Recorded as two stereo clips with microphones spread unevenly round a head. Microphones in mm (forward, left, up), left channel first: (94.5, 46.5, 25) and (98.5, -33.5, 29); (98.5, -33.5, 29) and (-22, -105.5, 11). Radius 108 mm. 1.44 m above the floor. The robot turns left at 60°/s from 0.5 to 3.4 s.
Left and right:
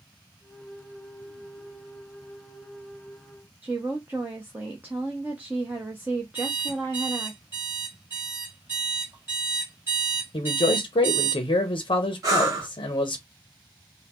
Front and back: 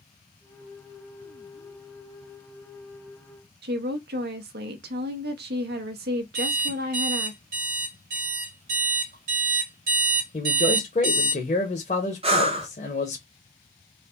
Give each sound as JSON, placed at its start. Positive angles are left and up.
{"t": 3.6, "sound": "a woman speaking", "azimuth_deg": -170, "distance_m": 0.8}
{"t": 6.3, "sound": "an alarm clock", "azimuth_deg": -160, "distance_m": 1.4}
{"t": 10.3, "sound": "a man speaking", "azimuth_deg": 80, "distance_m": 0.7}
{"t": 12.2, "sound": "breathing", "azimuth_deg": -120, "distance_m": 1.1}